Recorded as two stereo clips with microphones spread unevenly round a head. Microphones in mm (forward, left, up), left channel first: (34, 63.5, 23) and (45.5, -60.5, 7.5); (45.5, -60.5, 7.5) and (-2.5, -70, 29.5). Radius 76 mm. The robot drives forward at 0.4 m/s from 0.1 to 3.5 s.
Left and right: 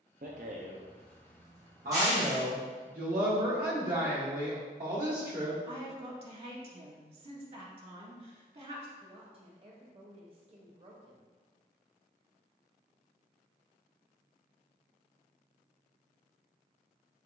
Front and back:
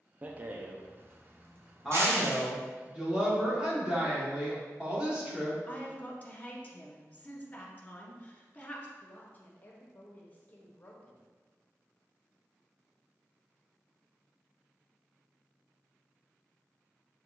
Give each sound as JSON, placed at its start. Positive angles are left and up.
{"t": 0.2, "sound": "a rattle", "azimuth_deg": -125, "distance_m": 0.6}
{"t": 1.9, "sound": "a woman speaking", "azimuth_deg": -80, "distance_m": 1.6}
{"t": 5.7, "sound": "a woman speaking", "azimuth_deg": -50, "distance_m": 1.5}
{"t": 9.0, "sound": "a woman speaking", "azimuth_deg": -55, "distance_m": 0.8}